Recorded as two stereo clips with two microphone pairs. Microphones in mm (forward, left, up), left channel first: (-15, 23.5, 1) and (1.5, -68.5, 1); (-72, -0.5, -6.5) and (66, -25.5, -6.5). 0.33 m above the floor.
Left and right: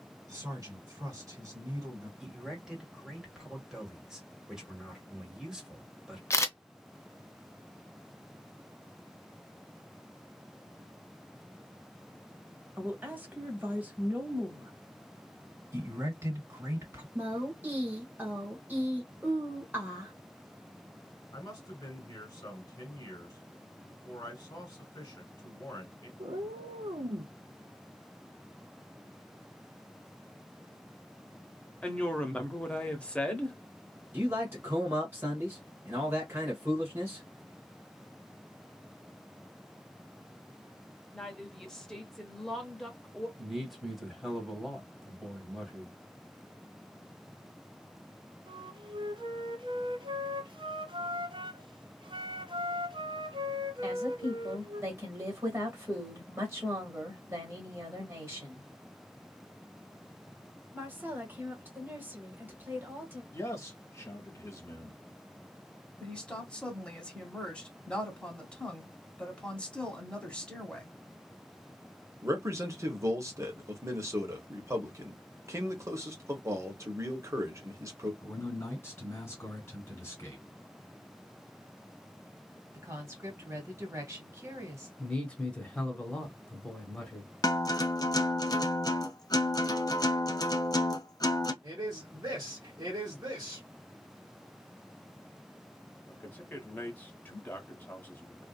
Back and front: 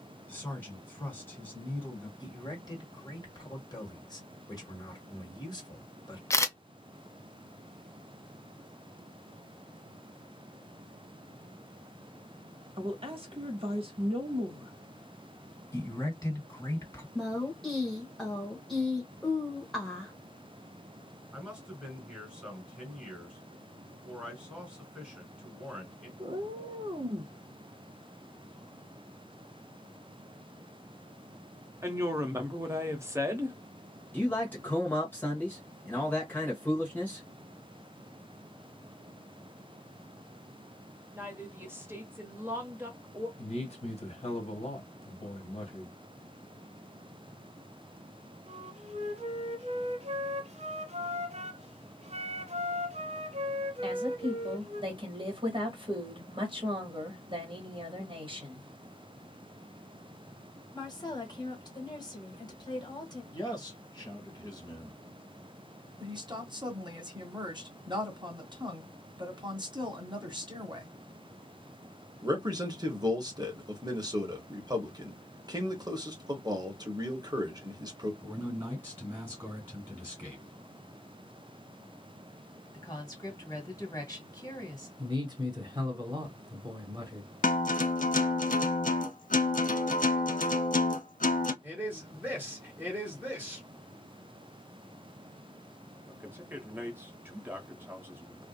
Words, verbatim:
The sergeant thrust his needle. He erected great public buildings, which were not only useful, but... I will ask your advice no more. He erected great... Mo, E, O, E, U, Ah. I must have been here some ten years, for I saw sufficient to warrant it. Ooh. And you'll remember what I have said? Do you like to comb up Sundays and all that kind of foolishness? Neither the estates in Longduck or... Needs me a hell of a lot, the boy muttered. As a people, they can live without food much longer than any other nation. Marcella came up to the nursery and played all day. Yes, shouted his men. But he stopped suddenly as he emerged, not upon the tongue, but upon still another stairway. Representative Volstead of Minnesota, Republican, came the closest of all to real courage in his pro... We're no knights to mask our attempted escape. The conscript read the direction curious. Needs me the hell of a lot, the boy muttered. It is this, it is this. A consecutive nights, two doctors' houses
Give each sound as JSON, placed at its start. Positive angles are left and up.
{"t": 0.3, "sound": "a man speaking", "azimuth_deg": -120, "distance_m": 2.0}
{"t": 2.2, "sound": "a man speaking", "azimuth_deg": -155, "distance_m": 1.6}
{"t": 6.3, "sound": "a camera shutter", "azimuth_deg": 125, "distance_m": 0.5}
{"t": 12.8, "sound": "a woman speaking", "azimuth_deg": -20, "distance_m": 1.3}
{"t": 15.7, "sound": "a man speaking", "azimuth_deg": -125, "distance_m": 2.0}
{"t": 17.1, "sound": "a woman speaking", "azimuth_deg": -105, "distance_m": 0.9}
{"t": 21.3, "sound": "a man speaking", "azimuth_deg": 60, "distance_m": 1.4}
{"t": 26.2, "sound": "a cat meowing", "azimuth_deg": -70, "distance_m": 0.5}
{"t": 31.8, "sound": "a woman speaking", "azimuth_deg": 35, "distance_m": 0.9}
{"t": 34.1, "sound": "a man speaking", "azimuth_deg": -125, "distance_m": 1.1}
{"t": 41.1, "sound": "a woman speaking", "azimuth_deg": 25, "distance_m": 0.9}
{"t": 43.4, "sound": "a man speaking", "azimuth_deg": -165, "distance_m": 1.4}
{"t": 48.5, "sound": "a flute", "azimuth_deg": -50, "distance_m": 0.6}
{"t": 53.8, "sound": "a woman speaking", "azimuth_deg": -40, "distance_m": 1.4}
{"t": 60.7, "sound": "a woman speaking", "azimuth_deg": -140, "distance_m": 1.5}
{"t": 63.3, "sound": "a man speaking", "azimuth_deg": 130, "distance_m": 1.5}
{"t": 66.0, "sound": "a woman speaking", "azimuth_deg": 25, "distance_m": 1.3}
{"t": 72.2, "sound": "a man speaking", "azimuth_deg": -50, "distance_m": 1.0}
{"t": 78.2, "sound": "a man speaking", "azimuth_deg": 55, "distance_m": 1.7}
{"t": 82.7, "sound": "a woman speaking", "azimuth_deg": -130, "distance_m": 1.8}
{"t": 85.0, "sound": "a man speaking", "azimuth_deg": 25, "distance_m": 1.4}
{"t": 87.4, "sound": "a guitar", "azimuth_deg": 150, "distance_m": 0.5}
{"t": 91.6, "sound": "a man speaking", "azimuth_deg": -80, "distance_m": 1.4}
{"t": 96.1, "sound": "a man speaking", "azimuth_deg": 50, "distance_m": 0.9}